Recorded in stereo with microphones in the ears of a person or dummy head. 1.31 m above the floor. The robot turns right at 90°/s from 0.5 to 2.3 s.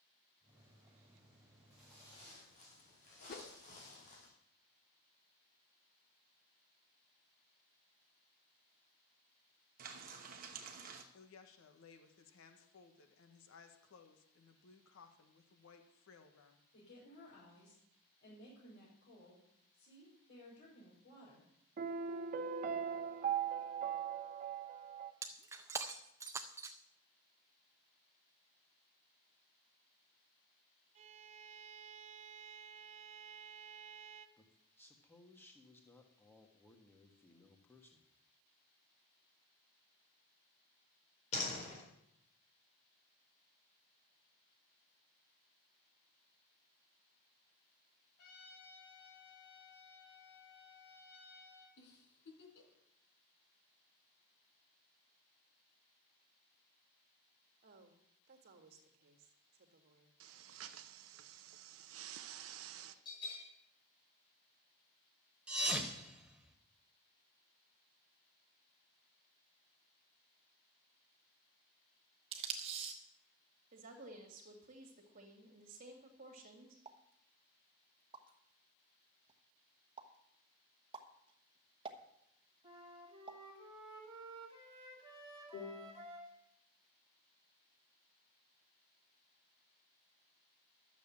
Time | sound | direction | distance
1.7 | footsteps | 10° right (ahead or behind) | 6 m
3.3 | a whoosh | 50° left (ahead or behind) | 1.2 m
9.8 | frying | 45° right (ahead or behind) | 1.1 m
11.1 | a woman speaking | 70° left (ahead or behind) | 1.5 m
16.7 | a woman speaking | 55° left (ahead or behind) | 5.5 m
21.8 | a piano | 30° right (ahead or behind) | 0.5 m
25.2 | breaking glass | 15° right (ahead or behind) | 0.7 m
30.9 | a violin | 35° right (ahead or behind) | 0.7 m
34.4 | a man speaking | 10° left (ahead or behind) | 1.5 m
41.3 | a door slam | 40° left (ahead or behind) | 4.5 m
48.2 | a trumpet | 60° left (ahead or behind) | 3.5 m
51.8 | a giggle | 70° left (ahead or behind) | 3.5 m
57.6 | a woman speaking | 50° right (ahead or behind) | 1.7 m
60.2 | breathing | 70° right (ahead or behind) | 0.8 m
63.0 | a bell | 25° left (ahead or behind) | 8.5 m
65.5 | a thud | 5° right (ahead or behind) | 1.3 m
72.3 | tape being pulled | 35° right (ahead or behind) | 1.0 m
73.7 | a woman speaking | 45° right (ahead or behind) | 2 m
76.8 | a pop | 30° right (ahead or behind) | 1.2 m
82.6 | a flute | 25° right (ahead or behind) | 2 m
85.5 | a piano | 40° left (ahead or behind) | 3 m